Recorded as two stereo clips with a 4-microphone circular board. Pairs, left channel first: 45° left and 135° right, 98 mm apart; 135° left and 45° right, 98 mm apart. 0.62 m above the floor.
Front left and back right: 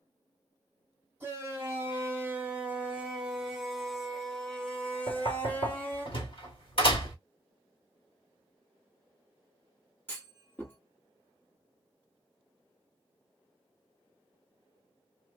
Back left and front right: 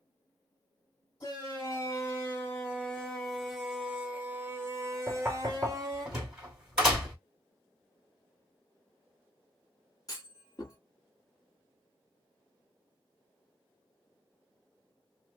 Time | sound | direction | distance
1.2 | a shout | 170° left | 1.7 m
5.1 | knocking | 35° left | 2.0 m
10.1 | a clunk | 110° left | 1.6 m